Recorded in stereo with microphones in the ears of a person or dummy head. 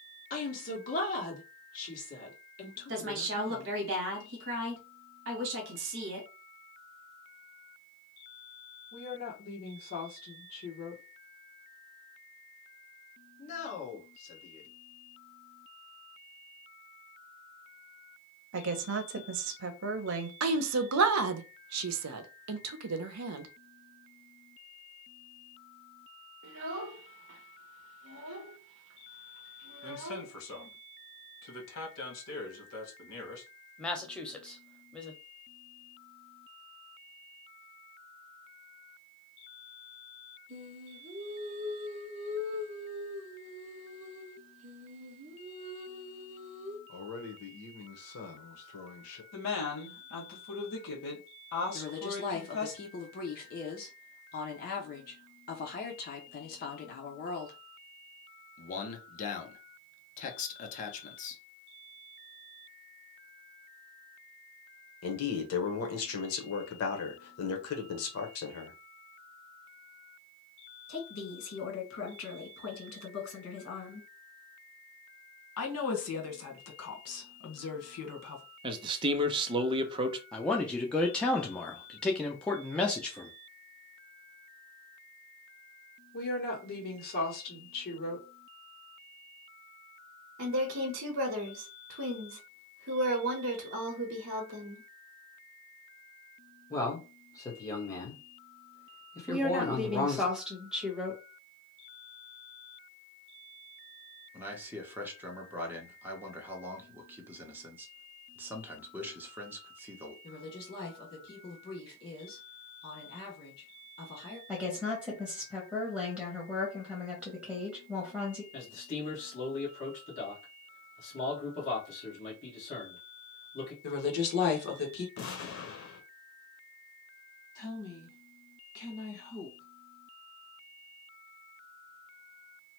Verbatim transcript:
I am so glad, she said, and took Does my shell look very bad? He cried. I wish I could see it. We are not leaving Sawston, she wrote. No, said the idiot. I guess not, said Missus Pepper, laying. I am so glad, she said, and took it in her hand. Then send for some. To the tap downstairs, if that's the nearest. Massachusetts. Missus Already the evening sun was throwing sh- The man, at the foot of the gibbet, asked for The religious for life of the people of Brief is, on an average, of a higher type than is found in our world. One down. Text attachments. Indeed, there were more instruments at work about her than there could have been sparks in her. Take these, he ordered peremptorily, pointing to the books under his arm. I know it's the other side of the copse, observed Fyodor Pavlovich. As the steamer slowly approached, I wanted you to go to town tomorrow to take an important message from me. We are not leaving Sawston, she wrote. And there came two brothers, twins, who were a wonder to all who beheld them. Well, said the young man, if you're we born are not on leaving the wrong Sawston, she wrote. When I see a fresh drummer brought in, I wonder how long he will keep his innocence, and sometimes wish his friends could see the... The religious life of the people of Brief is, on an average, of a higher... I guess not, said Missus Pepper, laying down her work and coming up to the cage, while Phronsie... As the steamer slowly approached the dock, a small group of officers might be discerned, looking... The religious life of the people... Tell me, can I hope?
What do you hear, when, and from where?
0.3 s a woman speaking: 50° left (ahead or behind), 1.5 m
2.9 s a woman speaking: 60° right (ahead or behind), 0.9 m
8.9 s a woman speaking: 60° left (ahead or behind), 1.1 m
13.4 s a man speaking: 40° left (ahead or behind), 1.1 m
18.5 s a woman speaking: 60° right (ahead or behind), 0.7 m
20.4 s a woman speaking: 80° right, 0.6 m
26.4 s a child speaking: 60° right (ahead or behind), 0.6 m
29.8 s a man speaking: 70° left (ahead or behind), 1.5 m
33.8 s a woman speaking: 5° left (ahead or behind), 0.7 m
40.5 s singing: 35° right (ahead or behind), 0.9 m
46.9 s a man speaking: 85° left, 0.9 m
49.3 s a woman speaking: 75° left (ahead or behind), 1.5 m
51.7 s a woman speaking: 40° left (ahead or behind), 0.7 m
58.6 s a man speaking: 35° left (ahead or behind), 0.6 m
65.0 s a man speaking: 80° left, 0.9 m
70.9 s a woman speaking: 75° left (ahead or behind), 1.8 m
75.6 s a woman speaking: 80° left, 1.2 m
78.6 s a man speaking: 25° right (ahead or behind), 0.5 m
80.3 s a man speaking: 5° left (ahead or behind), 0.6 m
86.1 s a woman speaking: 50° left (ahead or behind), 1.6 m
90.4 s a woman speaking: 65° right (ahead or behind), 0.9 m
96.7 s a man speaking: 20° left (ahead or behind), 1.1 m
99.3 s a woman speaking: 5° right (ahead or behind), 1.0 m
104.3 s a man speaking: 10° right (ahead or behind), 0.8 m
110.2 s a woman speaking: 30° left (ahead or behind), 2 m
114.5 s a woman speaking: 5° left (ahead or behind), 1.2 m
118.5 s a man speaking: 40° left (ahead or behind), 1.3 m
123.8 s a woman speaking: 55° left (ahead or behind), 1.2 m
125.2 s an explosion: 55° left (ahead or behind), 0.7 m
127.5 s a woman speaking: 20° left (ahead or behind), 1.5 m